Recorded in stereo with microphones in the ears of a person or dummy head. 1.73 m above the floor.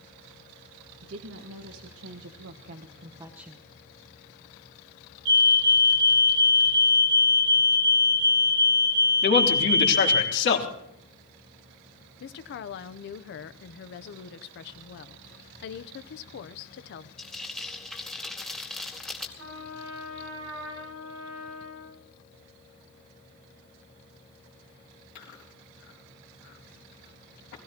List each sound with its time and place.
1.0 s a woman speaking: 70° right (ahead or behind), 2 m; by 3.7 s centre (ahead or behind), 1.3 m
5.2 s a fire alarm: 65° right (ahead or behind), 2 m
9.2 s a man speaking: 65° left (ahead or behind), 3.5 m
12.2 s a woman speaking: 50° left (ahead or behind), 0.8 m
17.2 s frying: centre (ahead or behind), 2.5 m
19.4 s a trumpet: 85° right, 8 m
25.1 s chewing: 60° left (ahead or behind), 4.5 m